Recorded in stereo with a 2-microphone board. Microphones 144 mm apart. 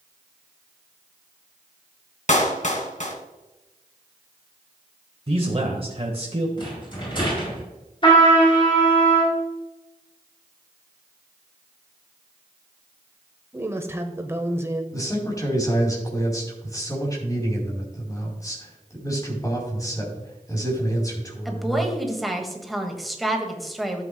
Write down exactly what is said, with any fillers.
These last had skill. We must have the bones in. The secretary's eyes glanced with so much meaning in them at the mouse that Mister Boffin said, as if in answer to her. A boy who desires to tell an extravagant story with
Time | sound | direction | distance
2.3 | a clap | 55° left (ahead or behind) | 1.8 m
5.3 | a man speaking | 40° right (ahead or behind) | 1.2 m
6.6 | a rattle | 35° left (ahead or behind) | 5 m
8.0 | a trumpet | 35° left (ahead or behind) | 4.5 m
13.5 | a woman speaking | 15° right (ahead or behind) | 0.9 m
14.9 | a man speaking | 25° left (ahead or behind) | 2.5 m
21.4 | a woman speaking | centre (ahead or behind) | 1.4 m